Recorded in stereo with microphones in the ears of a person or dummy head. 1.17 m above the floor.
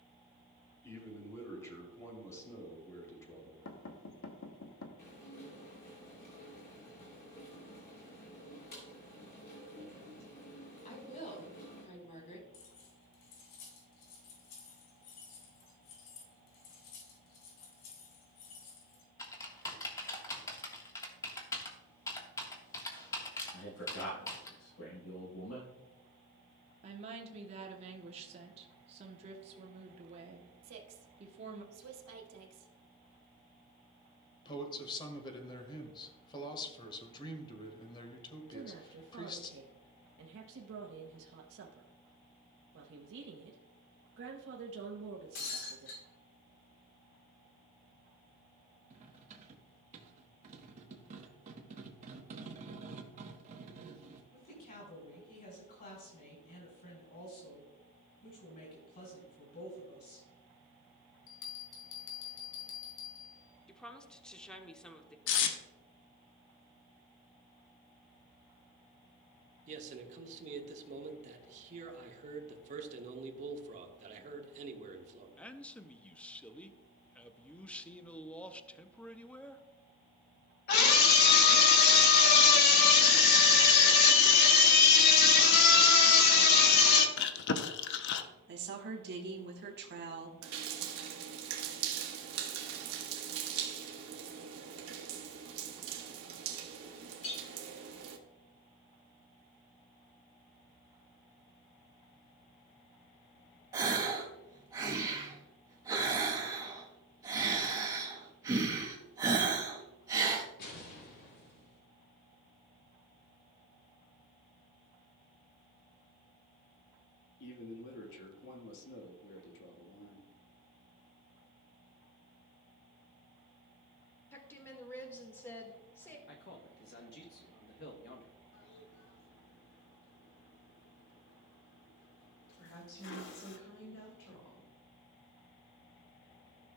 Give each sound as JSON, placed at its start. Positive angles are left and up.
{"t": 0.8, "sound": "a man speaking", "side_deg": 15, "distance_m": 3.0}
{"t": 3.6, "sound": "knocking", "side_deg": 70, "distance_m": 1.1}
{"t": 5.0, "sound": "dishes clattering", "side_deg": 50, "distance_m": 2.5}
{"t": 10.8, "sound": "a woman speaking", "side_deg": 40, "distance_m": 3.5}
{"t": 12.5, "sound": "keys jangling", "side_deg": 90, "distance_m": 4.0}
{"t": 19.2, "sound": "typing on a keyboard", "side_deg": 20, "distance_m": 1.4}
{"t": 23.5, "sound": "a man speaking", "side_deg": 80, "distance_m": 4.0}
{"t": 26.8, "sound": "a woman speaking", "side_deg": -35, "distance_m": 0.8}
{"t": 30.6, "sound": "a woman speaking", "side_deg": -85, "distance_m": 1.5}
{"t": 34.5, "sound": "a man speaking", "side_deg": 25, "distance_m": 1.5}
{"t": 38.5, "sound": "a woman speaking", "side_deg": -65, "distance_m": 0.9}
{"t": 45.4, "sound": "breaking glass", "side_deg": 85, "distance_m": 4.0}
{"t": 48.9, "sound": "cutlery clinking", "side_deg": -40, "distance_m": 1.0}
{"t": 54.3, "sound": "a woman speaking", "side_deg": 45, "distance_m": 3.5}
{"t": 61.3, "sound": "a bell", "side_deg": 75, "distance_m": 3.5}
{"t": 63.7, "sound": "a woman speaking", "side_deg": 0, "distance_m": 0.9}
{"t": 65.3, "sound": "tape being pulled", "side_deg": 75, "distance_m": 1.1}
{"t": 69.7, "sound": "a man speaking", "side_deg": -40, "distance_m": 1.4}
{"t": 75.4, "sound": "a man speaking", "side_deg": 5, "distance_m": 0.5}
{"t": 80.7, "sound": "a scream", "side_deg": 55, "distance_m": 1.9}
{"t": 87.2, "sound": "chewing", "side_deg": 55, "distance_m": 0.7}
{"t": 88.5, "sound": "a woman speaking", "side_deg": -55, "distance_m": 1.3}
{"t": 90.4, "sound": "dripping", "side_deg": -80, "distance_m": 1.3}
{"t": 97.2, "sound": "a clink", "side_deg": 40, "distance_m": 3.5}
{"t": 103.7, "sound": "a gasp", "side_deg": -20, "distance_m": 1.2}
{"t": 110.6, "sound": "an explosion", "side_deg": 65, "distance_m": 3.5}
{"t": 117.4, "sound": "a man speaking", "side_deg": 65, "distance_m": 1.7}
{"t": 124.3, "sound": "a woman speaking", "side_deg": 10, "distance_m": 1.7}
{"t": 126.3, "sound": "a man speaking", "side_deg": 45, "distance_m": 1.0}
{"t": 128.5, "sound": "a toilet flushing", "side_deg": 55, "distance_m": 1.1}
{"t": 132.6, "sound": "a woman speaking", "side_deg": 65, "distance_m": 2.5}